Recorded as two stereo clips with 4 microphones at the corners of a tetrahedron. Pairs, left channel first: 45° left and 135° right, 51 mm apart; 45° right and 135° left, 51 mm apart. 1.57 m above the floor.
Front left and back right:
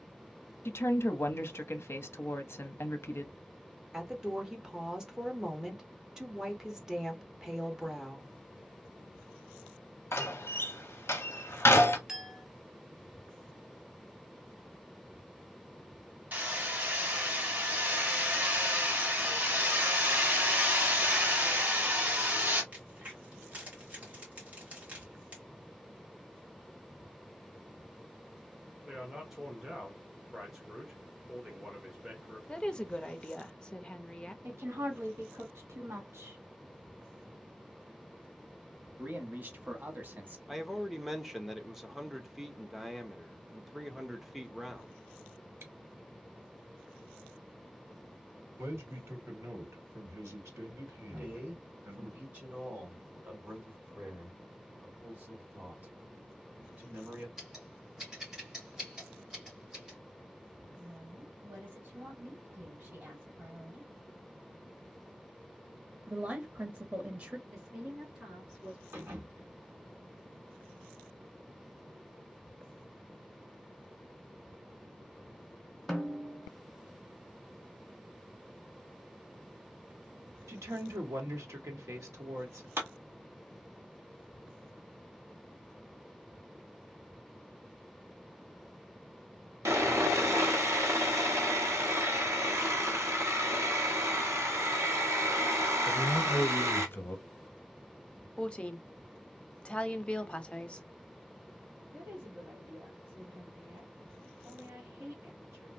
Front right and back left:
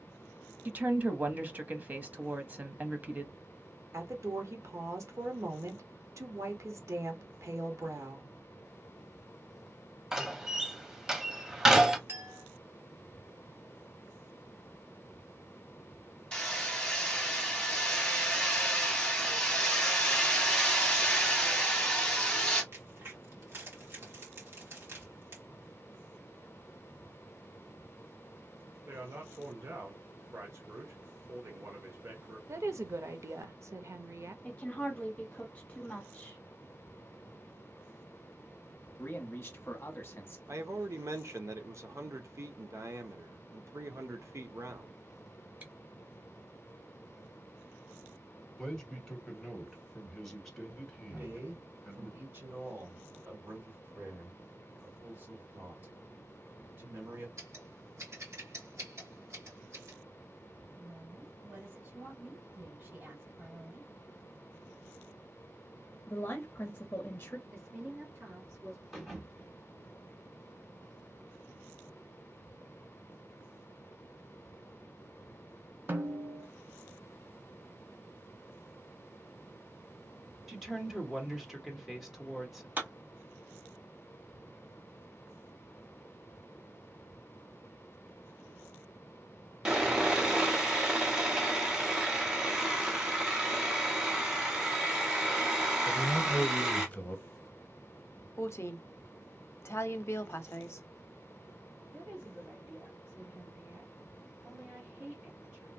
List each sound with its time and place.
0.7 s a woman speaking: 80° left, 0.5 m
3.9 s a woman speaking: 145° left, 0.9 m
10.1 s a door slam: 55° left, 0.5 m
12.1 s a clink: 150° left, 0.8 m
16.3 s hammering: 115° right, 1.3 m
22.7 s a crack: 170° left, 1.5 m
28.9 s a man speaking: 145° left, 0.8 m
32.5 s a woman speaking: 120° left, 0.5 m
34.4 s a woman speaking: 105° right, 1.1 m
39.0 s a man speaking: 85° right, 0.9 m
40.5 s a man speaking: 140° left, 0.7 m
45.6 s chewing: 170° right, 0.8 m
48.6 s a man speaking: 125° right, 1.3 m
51.1 s a man speaking: 175° left, 2 m
57.4 s scissors: 145° left, 1.5 m
60.8 s a woman speaking: 175° left, 2 m
66.1 s a woman speaking: 85° right, 0.7 m
67.5 s a woman speaking: 150° left, 1.4 m
68.9 s a thud: 140° right, 1.5 m
75.9 s a snare drum: 130° left, 0.7 m
80.5 s a woman speaking: 140° right, 1.1 m
82.8 s a clap: 175° right, 1.9 m
89.7 s sawing: 150° right, 1.0 m
95.9 s a man speaking: 10° left, 0.6 m
98.4 s a woman speaking: 20° right, 0.6 m
101.9 s a woman speaking: 175° right, 1.4 m